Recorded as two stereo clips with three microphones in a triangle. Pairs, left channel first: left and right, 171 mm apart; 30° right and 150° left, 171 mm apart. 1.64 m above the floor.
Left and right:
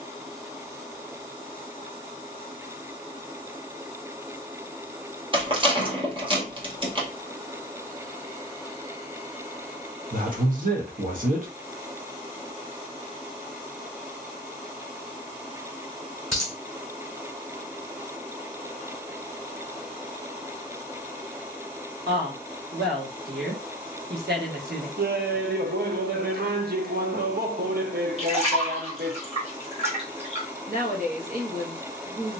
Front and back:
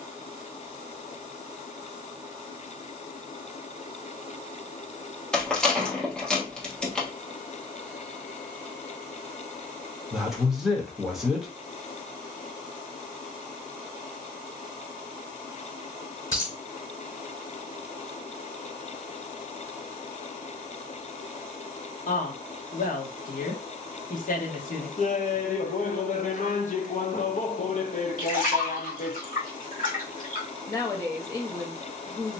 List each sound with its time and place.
5.3 s a rattle: 110° right, 0.9 m
10.1 s a man speaking: 120° right, 0.9 m
16.3 s a dropped coin: 5° left, 1.5 m
22.1 s a woman speaking: 70° right, 1.0 m
25.0 s laughter: 70° right, 0.6 m
28.2 s a splash: 45° right, 1.3 m
30.7 s a woman speaking: 100° right, 0.9 m